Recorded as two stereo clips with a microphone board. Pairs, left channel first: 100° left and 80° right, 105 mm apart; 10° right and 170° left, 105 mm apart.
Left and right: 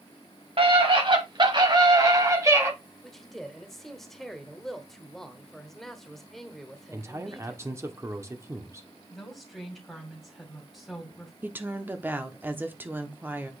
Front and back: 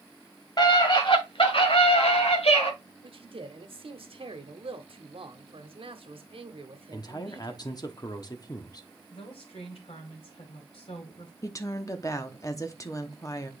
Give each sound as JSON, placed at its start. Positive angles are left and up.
{"t": 0.6, "sound": "a scream", "azimuth_deg": -55, "distance_m": 3.0}
{"t": 3.0, "sound": "a man speaking", "azimuth_deg": -175, "distance_m": 1.2}
{"t": 6.9, "sound": "a man speaking", "azimuth_deg": -35, "distance_m": 1.1}
{"t": 9.1, "sound": "a woman speaking", "azimuth_deg": 10, "distance_m": 3.0}
{"t": 11.4, "sound": "a woman speaking", "azimuth_deg": -30, "distance_m": 0.9}